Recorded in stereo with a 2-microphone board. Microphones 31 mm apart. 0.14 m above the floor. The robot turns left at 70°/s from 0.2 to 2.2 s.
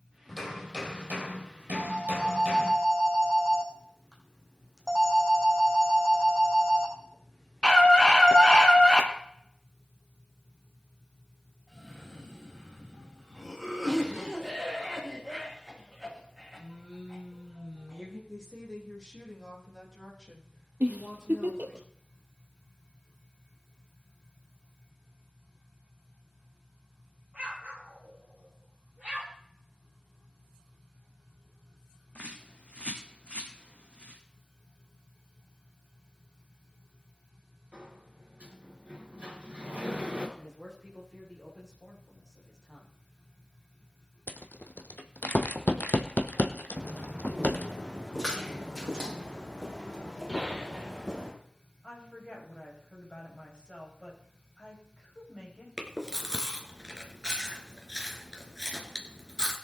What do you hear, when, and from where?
0.3 s hammering: 10° left, 3 m; by 2.7 s 125° right, 3 m
1.7 s a phone ringing: 135° right, 4 m; by 8.6 s 165° right, 4 m
7.6 s a scream: 25° left (ahead or behind), 2.0 m
11.7 s a cough: 10° right (ahead or behind), 8.5 m
18.3 s a woman speaking: 15° right (ahead or behind), 6 m
20.8 s a giggle: 70° right (ahead or behind), 1.4 m
27.3 s an explosion: 45° right (ahead or behind), 3 m
32.1 s a bird: 35° left (ahead or behind), 3 m
37.7 s a sliding door: 45° right (ahead or behind), 2.5 m
40.4 s a man speaking: 5° right (ahead or behind), 7 m
44.3 s a rattle: 70° left (ahead or behind), 1.0 m
46.8 s footsteps: 5° left (ahead or behind), 8 m
50.3 s a gunshot: 25° right (ahead or behind), 6.5 m
51.8 s a woman speaking: 20° left (ahead or behind), 7.5 m
55.8 s chewing: 20° right (ahead or behind), 2.5 m